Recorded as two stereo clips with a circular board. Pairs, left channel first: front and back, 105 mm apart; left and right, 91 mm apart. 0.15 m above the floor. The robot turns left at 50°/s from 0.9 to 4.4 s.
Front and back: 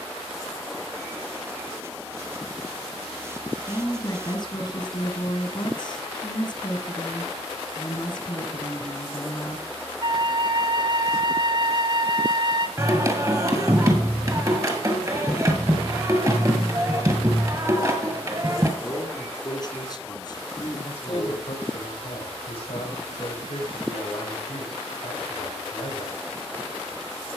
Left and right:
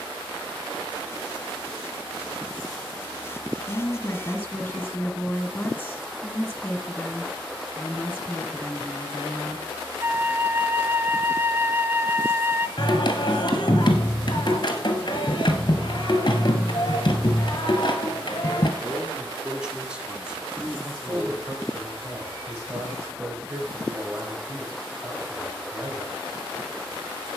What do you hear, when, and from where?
3.7 s a woman speaking: 55° left, 1.9 m; by 9.7 s 20° left, 1.9 m
10.0 s a flute: 145° right, 0.6 m
12.8 s singing: 125° left, 1.9 m
18.8 s a man speaking: 15° right, 2 m
20.8 s a man speaking: 30° right, 7.5 m